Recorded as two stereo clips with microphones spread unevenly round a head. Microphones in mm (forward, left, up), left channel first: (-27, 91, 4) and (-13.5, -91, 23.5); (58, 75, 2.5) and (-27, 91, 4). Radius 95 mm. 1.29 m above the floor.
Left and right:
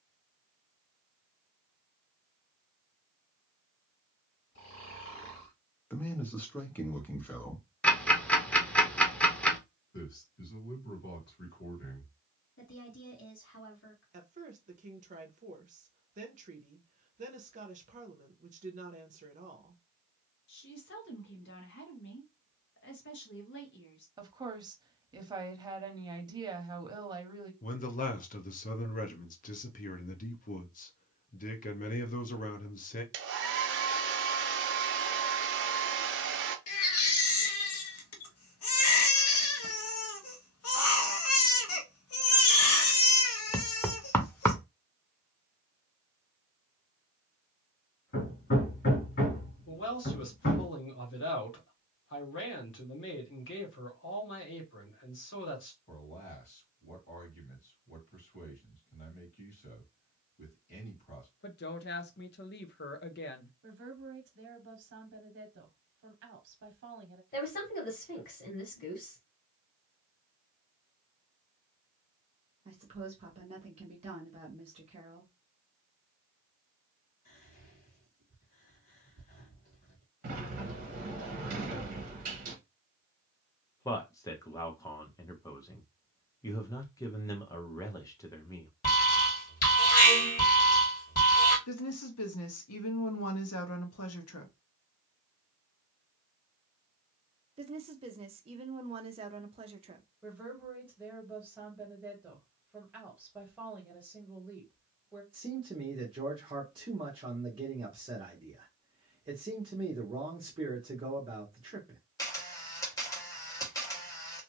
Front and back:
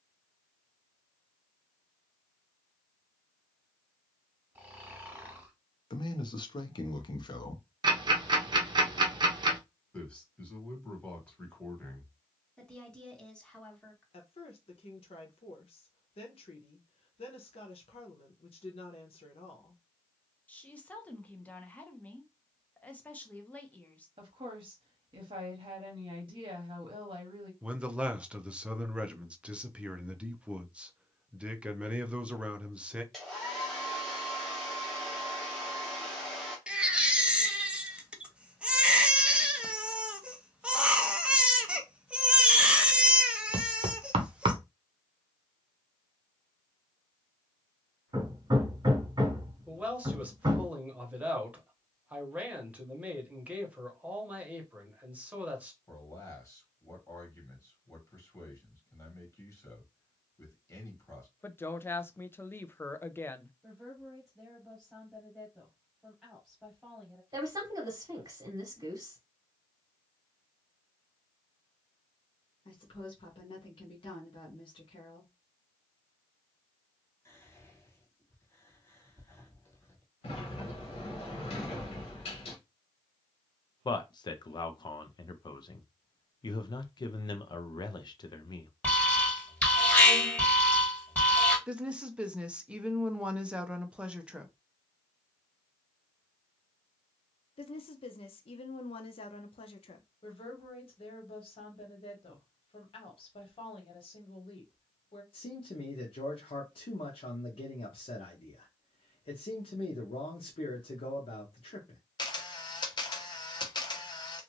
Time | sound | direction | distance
4.5 | snoring | 105° left | 1.6 m
5.9 | a man speaking | 15° left | 0.8 m
7.8 | ticking | 170° left | 0.6 m
9.9 | a man speaking | 65° left | 1.7 m
12.6 | a woman speaking | 70° left | 1.6 m
14.1 | a woman speaking | 30° right | 0.8 m
20.5 | a woman speaking | 65° left | 1.1 m
24.2 | a woman speaking | 155° right | 0.8 m
27.6 | a man speaking | 95° left | 0.6 m
33.1 | a hair dryer | 100° right | 0.6 m
36.7 | a baby crying | 90° left | 0.8 m
43.5 | knocking | 175° left | 0.6 m
48.1 | hammering | 130° left | 1.5 m
49.7 | a man speaking | 95° left | 1.3 m
55.9 | a man speaking | 50° left | 1.6 m
61.4 | a woman speaking | 55° left | 0.5 m
63.6 | a woman speaking | 100° right | 0.9 m
67.3 | a woman speaking | 130° left | 1.3 m
72.7 | a woman speaking | 25° right | 0.9 m
77.2 | whispering | 50° left | 1.7 m
80.2 | a sliding door | 35° right | 0.9 m
83.8 | a man speaking | 25° left | 0.6 m
88.8 | an alarm | 60° left | 1.9 m
91.7 | a woman speaking | 90° left | 0.8 m
97.6 | a woman speaking | 20° right | 0.6 m
100.2 | a woman speaking | 5° right | 1.3 m
105.3 | a man speaking | 15° right | 0.7 m
112.2 | a camera shutter | 20° left | 1.0 m